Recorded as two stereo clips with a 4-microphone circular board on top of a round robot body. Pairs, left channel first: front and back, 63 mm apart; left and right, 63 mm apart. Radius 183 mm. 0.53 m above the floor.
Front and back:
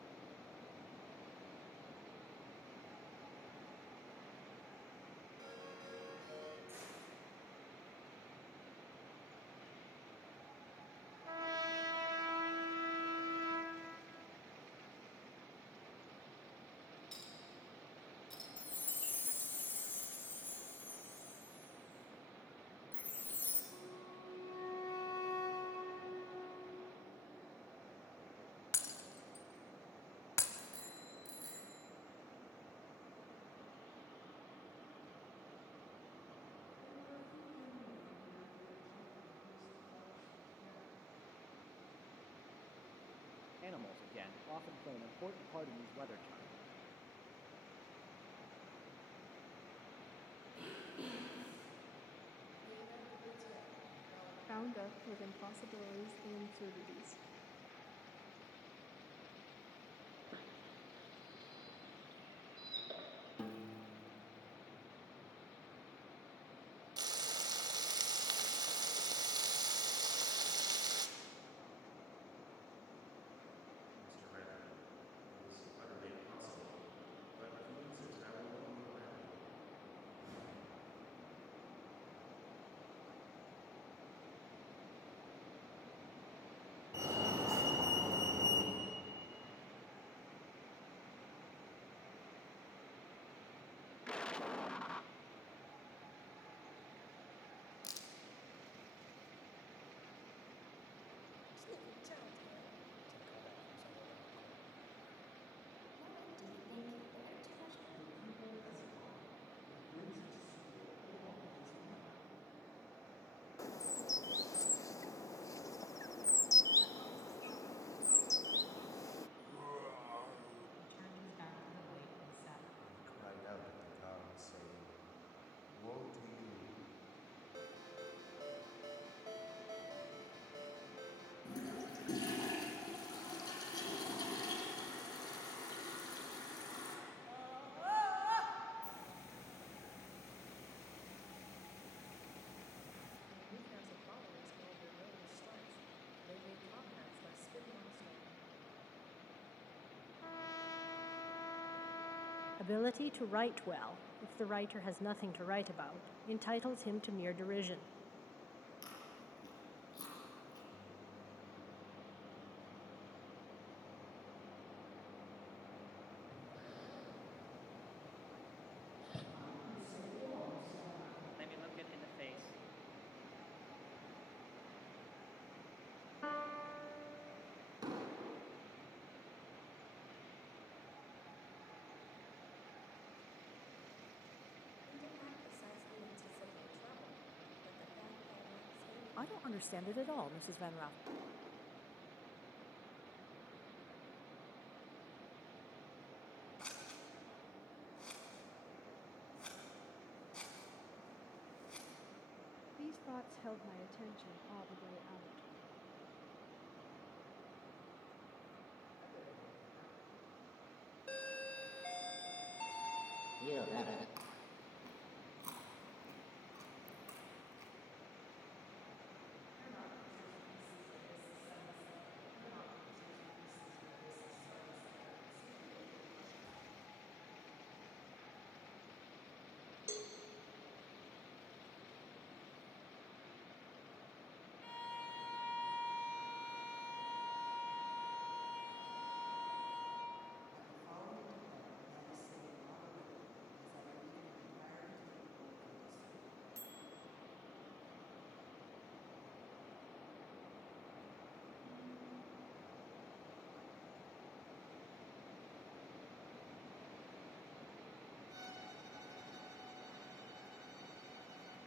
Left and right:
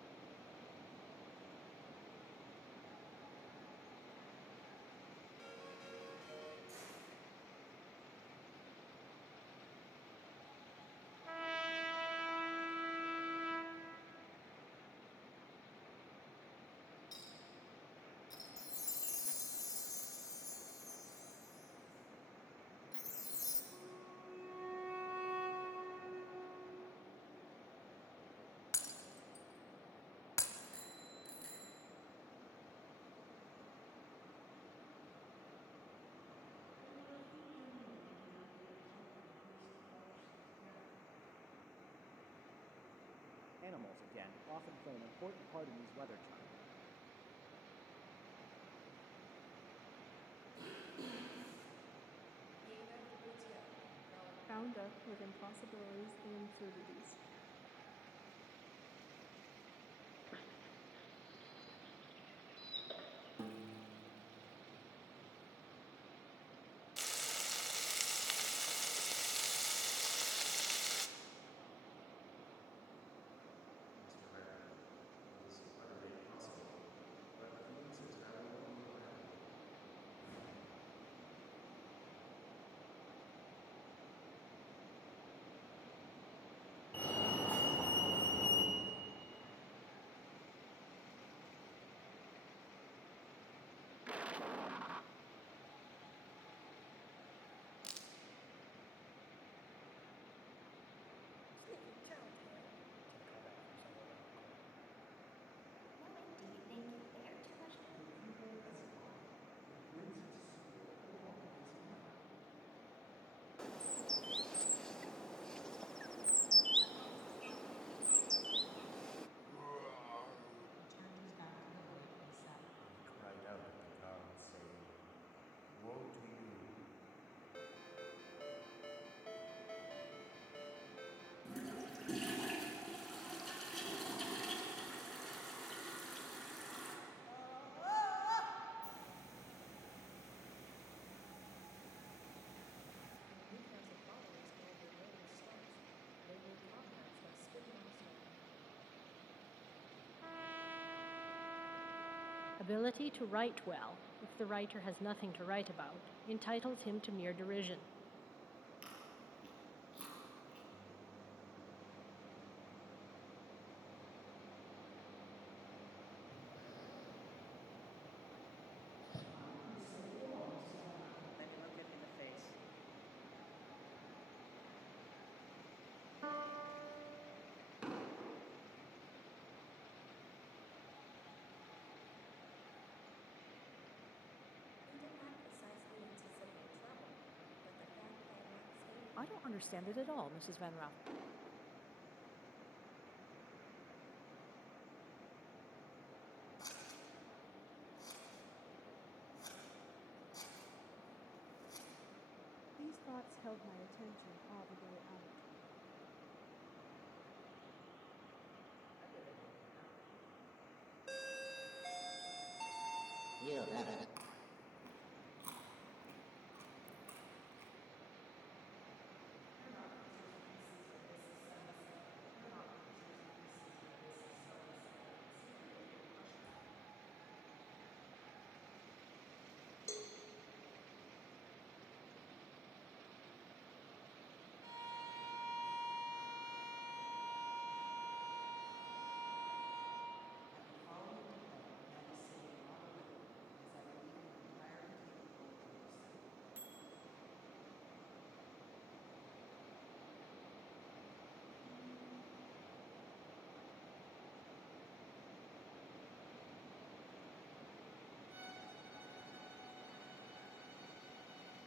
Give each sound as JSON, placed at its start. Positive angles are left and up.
{"t": 5.4, "sound": "a ringtone", "azimuth_deg": -175, "distance_m": 4.5}
{"t": 6.7, "sound": "a gunshot", "azimuth_deg": -125, "distance_m": 10.0}
{"t": 11.3, "sound": "a trumpet", "azimuth_deg": -165, "distance_m": 2.5}
{"t": 17.1, "sound": "a clink", "azimuth_deg": 85, "distance_m": 5.5}
{"t": 18.6, "sound": "a chime", "azimuth_deg": 60, "distance_m": 1.3}
{"t": 23.7, "sound": "a flute", "azimuth_deg": -20, "distance_m": 1.9}
{"t": 28.7, "sound": "breaking glass", "azimuth_deg": 50, "distance_m": 0.9}
{"t": 30.6, "sound": "a bicycle bell", "azimuth_deg": 170, "distance_m": 6.5}
{"t": 36.8, "sound": "a woman speaking", "azimuth_deg": -30, "distance_m": 5.5}
{"t": 43.6, "sound": "a man speaking", "azimuth_deg": -115, "distance_m": 0.8}
{"t": 50.5, "sound": "throat clearing", "azimuth_deg": -110, "distance_m": 6.0}
{"t": 52.6, "sound": "a woman speaking", "azimuth_deg": -5, "distance_m": 4.5}
{"t": 54.5, "sound": "a woman speaking", "azimuth_deg": 40, "distance_m": 1.1}
{"t": 60.3, "sound": "a squeak", "azimuth_deg": 165, "distance_m": 1.8}
{"t": 63.4, "sound": "a piano", "azimuth_deg": -65, "distance_m": 1.6}
{"t": 67.0, "sound": "frying", "azimuth_deg": 175, "distance_m": 1.1}
{"t": 74.0, "sound": "a man speaking", "azimuth_deg": 115, "distance_m": 9.0}
{"t": 80.1, "sound": "a whoosh", "azimuth_deg": 150, "distance_m": 7.5}
{"t": 86.9, "sound": "a fire alarm", "azimuth_deg": 150, "distance_m": 4.0}
{"t": 94.1, "sound": "an explosion", "azimuth_deg": -55, "distance_m": 0.7}
{"t": 97.8, "sound": "a crack", "azimuth_deg": 10, "distance_m": 3.0}
{"t": 101.6, "sound": "a man speaking", "azimuth_deg": 25, "distance_m": 2.5}
{"t": 106.0, "sound": "a woman speaking", "azimuth_deg": 160, "distance_m": 4.5}
{"t": 107.9, "sound": "a man speaking", "azimuth_deg": -40, "distance_m": 10.0}
{"t": 113.6, "sound": "a bird", "azimuth_deg": 10, "distance_m": 0.6}
{"t": 119.4, "sound": "laughter", "azimuth_deg": 155, "distance_m": 1.4}
{"t": 120.8, "sound": "a woman speaking", "azimuth_deg": 60, "distance_m": 5.5}
{"t": 122.8, "sound": "a man speaking", "azimuth_deg": 35, "distance_m": 4.0}
{"t": 127.5, "sound": "a ringtone", "azimuth_deg": 160, "distance_m": 1.9}
{"t": 131.4, "sound": "a toilet flushing", "azimuth_deg": 0, "distance_m": 4.5}
{"t": 137.3, "sound": "a scream", "azimuth_deg": 120, "distance_m": 4.0}
{"t": 138.8, "sound": "a hiss", "azimuth_deg": 45, "distance_m": 2.5}
{"t": 143.3, "sound": "a woman speaking", "azimuth_deg": -95, "distance_m": 3.0}
{"t": 150.2, "sound": "a trumpet", "azimuth_deg": -30, "distance_m": 0.7}
{"t": 152.6, "sound": "a woman speaking", "azimuth_deg": 30, "distance_m": 0.8}
{"t": 158.8, "sound": "chewing", "azimuth_deg": -20, "distance_m": 6.5}
{"t": 160.7, "sound": "a microwave", "azimuth_deg": 0, "distance_m": 6.0}
{"t": 166.3, "sound": "breathing", "azimuth_deg": 100, "distance_m": 3.0}
{"t": 169.3, "sound": "a woman speaking", "azimuth_deg": -120, "distance_m": 6.5}
{"t": 171.4, "sound": "a man speaking", "azimuth_deg": 110, "distance_m": 2.0}
{"t": 176.2, "sound": "a piano", "azimuth_deg": -75, "distance_m": 3.0}
{"t": 177.8, "sound": "an explosion", "azimuth_deg": -165, "distance_m": 2.5}
{"t": 184.9, "sound": "a woman speaking", "azimuth_deg": 40, "distance_m": 3.0}
{"t": 189.2, "sound": "a woman speaking", "azimuth_deg": 35, "distance_m": 0.7}
{"t": 191.1, "sound": "an explosion", "azimuth_deg": -165, "distance_m": 2.5}
{"t": 196.6, "sound": "scissors", "azimuth_deg": 75, "distance_m": 5.0}
{"t": 202.8, "sound": "a woman speaking", "azimuth_deg": 70, "distance_m": 0.8}
{"t": 209.0, "sound": "a man speaking", "azimuth_deg": 5, "distance_m": 3.5}
{"t": 211.1, "sound": "a doorbell", "azimuth_deg": 0, "distance_m": 1.3}
{"t": 214.2, "sound": "chewing", "azimuth_deg": -140, "distance_m": 3.5}
{"t": 219.6, "sound": "a woman speaking", "azimuth_deg": -80, "distance_m": 6.5}
{"t": 222.3, "sound": "a woman speaking", "azimuth_deg": -165, "distance_m": 6.5}
{"t": 226.4, "sound": "a door slam", "azimuth_deg": 140, "distance_m": 8.5}
{"t": 229.9, "sound": "a cowbell", "azimuth_deg": 130, "distance_m": 3.0}
{"t": 234.6, "sound": "a violin", "azimuth_deg": -65, "distance_m": 4.0}
{"t": 240.5, "sound": "a woman speaking", "azimuth_deg": 165, "distance_m": 6.5}
{"t": 246.6, "sound": "a microwave", "azimuth_deg": -145, "distance_m": 1.5}
{"t": 251.7, "sound": "a ringtone", "azimuth_deg": -170, "distance_m": 4.0}
{"t": 258.3, "sound": "a violin", "azimuth_deg": -150, "distance_m": 3.0}